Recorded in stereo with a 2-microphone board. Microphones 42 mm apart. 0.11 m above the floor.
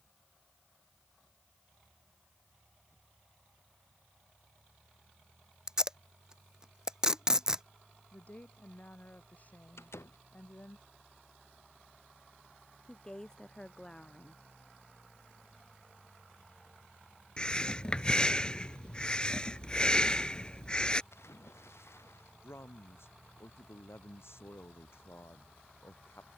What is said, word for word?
The date and manner of the shame, and then he gazed at her glowering. Drums, or to the leavened soil they trod, or cupped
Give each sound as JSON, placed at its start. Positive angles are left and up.
{"t": 5.7, "sound": "tape being pulled", "side_deg": -15}
{"t": 8.1, "sound": "a woman speaking", "side_deg": 40}
{"t": 9.8, "sound": "a door slam", "side_deg": 85}
{"t": 12.9, "sound": "a woman speaking", "side_deg": 15}
{"t": 17.4, "sound": "breathing", "side_deg": 25}
{"t": 21.1, "sound": "a splash", "side_deg": 85}
{"t": 22.4, "sound": "a man speaking", "side_deg": 70}